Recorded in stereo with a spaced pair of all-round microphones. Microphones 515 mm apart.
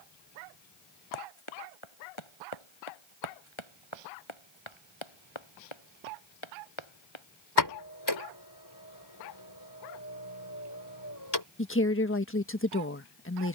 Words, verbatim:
He carried her lightly to the door and laid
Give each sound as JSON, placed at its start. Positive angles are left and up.
{"t": 1.1, "sound": "running footsteps", "side_deg": 65}
{"t": 7.6, "sound": "a pop", "side_deg": 50}
{"t": 11.6, "sound": "a woman speaking", "side_deg": 25}